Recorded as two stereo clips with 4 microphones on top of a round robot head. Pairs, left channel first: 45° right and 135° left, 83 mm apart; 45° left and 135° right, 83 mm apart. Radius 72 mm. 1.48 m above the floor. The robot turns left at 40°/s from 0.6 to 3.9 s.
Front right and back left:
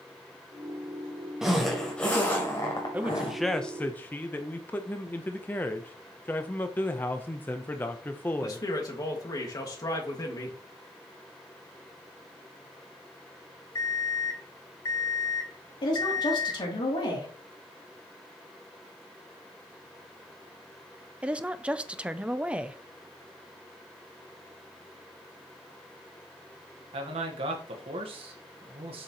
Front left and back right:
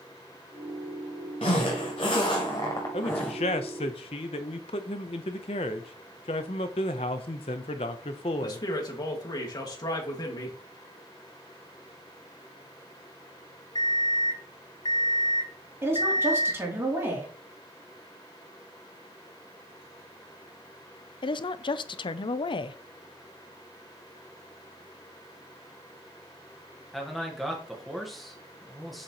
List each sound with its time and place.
1.4 s a zipper: 55° left, 1.5 m; by 3.3 s 25° right, 1.5 m
2.9 s a man speaking: 65° left, 0.8 m; by 8.7 s 25° left, 0.8 m
8.4 s a man speaking: straight ahead, 2.5 m
13.8 s an alarm clock: 10° left, 0.6 m
15.8 s a woman speaking: 75° right, 3.5 m
21.2 s a woman speaking: 60° left, 0.6 m
26.9 s a man speaking: 135° left, 1.6 m